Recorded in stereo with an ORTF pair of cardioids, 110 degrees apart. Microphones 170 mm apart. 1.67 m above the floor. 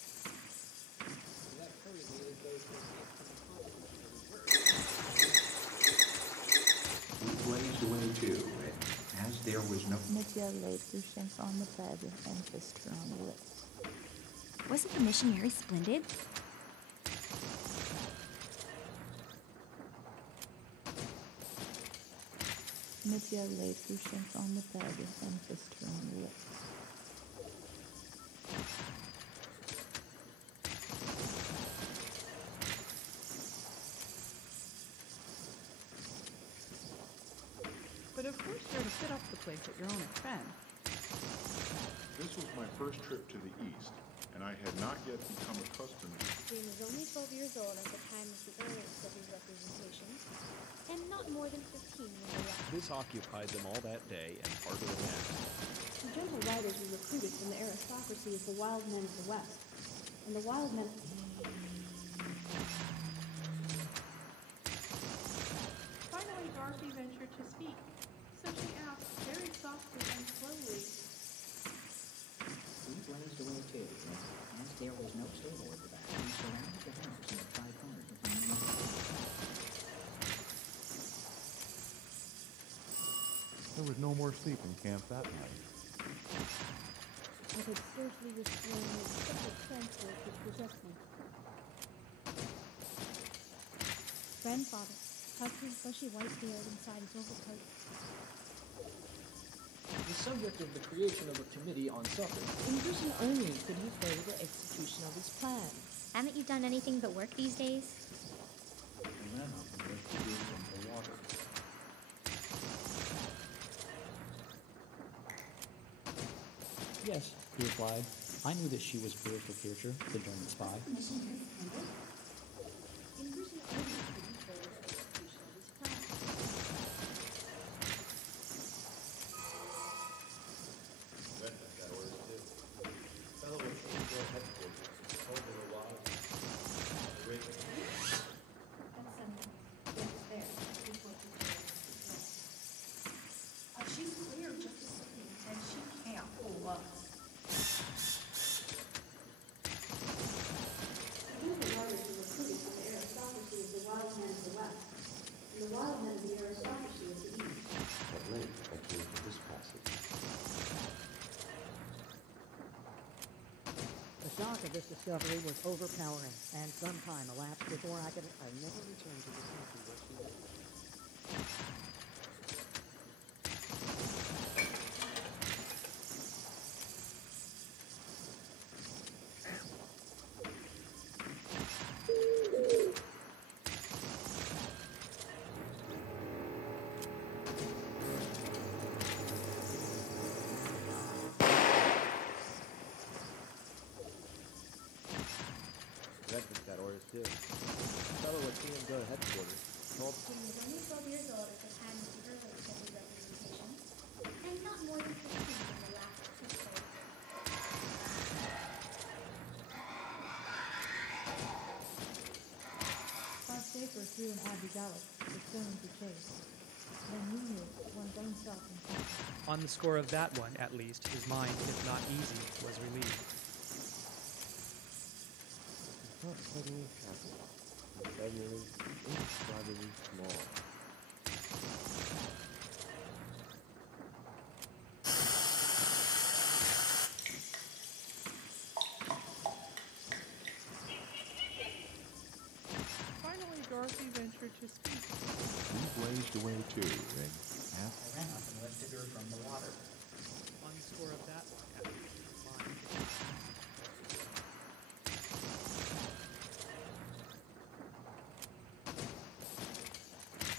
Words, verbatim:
that permeated goes to He blazed away too, and as there was no... Mitya laid Lucien on the bed and kissed her on the lips. Wasn't the missionary splendid? Mitya laid Lucien on the bed and kissed her on the lips. But of course you're to set up the place at your own expense. This was my first trip to the East, and I had not yet become accustomed. Jean was only twelve years old at the time of the earliest of these representations, and not more than fifteen when they left. This occupied them all that day and part of the next. The gentle riders were recruited from the aristocracy of the wild men of the West, and the wild men... Finally, Dorothy ventured to speak, so she asked very softly and slowly. We blazed away too, and as there was no stable at the back, we surrounded the house in the five corners of the main There was no more sleep in camp that night. I could scarcely restrain the simple transport which possessed me. Grandfather tucked his bushy white beard inside his overcoat. The subject of the creation of a committee on suffrage. In person only could he favor the execution of his plan. Haven't you done anything but work these days? I ran up and investigated into the water. Yes, he replied. I knew that she was Bertha Kircher, the German spy. In person only could he favor the execution of his plan. The shock of this discovery was overpowering, and some time elapsed before I could... I never returned to the country where she lived. Redmond's got orders too. The fellow at T and Go headquarters told Jim was only twelve years old at the time of the earliest of his representations, and not more than fifteen when the last took place. Far safer through an Abbey Gallop, the stone to chase, than he knew one's own self in fact. On the score of that one, at least, his mind, if not easy, was relieved. Not suddenly happy, and suddenly indescribably small. Finally, Dorothy ventured to speak. We blazed away too, and half I ran up and lifted her from the water. On the score of that one, at least, his mind.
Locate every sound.
1.5 s a man speaking: 50° left, 2.0 m
4.5 s an alarm: 15° left, 1.4 m
7.2 s a man speaking: 10° right, 5 m
10.1 s a woman speaking: 20° right, 0.5 m
14.7 s a woman speaking: 70° left, 0.5 m
23.0 s a woman speaking: 45° right, 0.8 m
38.1 s a woman speaking: 10° left, 1.4 m
42.2 s a man speaking: 5° left, 2.5 m
46.5 s a woman speaking: 40° left, 1.1 m
52.7 s a man speaking: 5° right, 0.8 m
56.0 s a woman speaking: 40° left, 2.5 m
61.0 s a phone buzzing: 50° right, 5.5 m
66.1 s a woman speaking: 5° right, 4 m
72.9 s a man speaking: 25° left, 3.5 m
78.3 s a bell: 45° right, 7.5 m
83.8 s a man speaking: 65° right, 0.6 m
87.5 s a woman speaking: 45° right, 0.7 m
94.4 s a woman speaking: 35° left, 0.5 m
100.1 s a man speaking: 25° right, 2 m
102.7 s a woman speaking: 30° right, 1.1 m
106.1 s a woman speaking: 65° right, 0.8 m
109.2 s a man speaking: 30° left, 3.5 m
115.3 s a finger snap: 25° right, 4 m
117.0 s a man speaking: 40° left, 1.2 m
120.6 s a woman speaking: 15° right, 9 m
123.2 s a woman speaking: 5° right, 4.5 m
129.3 s a squeak: 25° right, 5 m
131.4 s a man speaking: 40° right, 7 m
137.5 s a zipper: 65° right, 1.0 m
138.9 s a woman speaking: 40° right, 5.5 m
143.7 s a woman speaking: straight ahead, 8.5 m
147.5 s a drill: 20° right, 3 m
151.3 s a woman speaking: 60° right, 5.5 m
158.1 s a man speaking: 25° right, 4.5 m
164.2 s a man speaking: 20° right, 0.7 m
168.4 s a man speaking: 30° left, 1.5 m
174.4 s dishes clattering: 50° left, 2 m
179.4 s whispering: 20° left, 0.6 m
182.1 s a bird: 60° right, 0.7 m
185.5 s a drill: 40° right, 5 m
191.4 s an explosion: 55° left, 0.9 m
196.3 s a man speaking: 35° left, 0.7 m
200.2 s a woman speaking: 65° right, 4 m
206.9 s a sliding door: straight ahead, 7.5 m
213.5 s a woman speaking: 20° left, 1.9 m
219.5 s a man speaking: 70° right, 0.6 m
226.0 s a man speaking: 40° right, 1.0 m
235.0 s frying: 25° left, 1.4 m
237.2 s dripping: 45° right, 2.5 m
240.9 s laughter: 45° left, 2 m
243.2 s a woman speaking: 55° right, 0.8 m
245.7 s a man speaking: 35° right, 0.7 m
248.0 s a man speaking: 5° right, 8 m
250.6 s a man speaking: 60° right, 1.6 m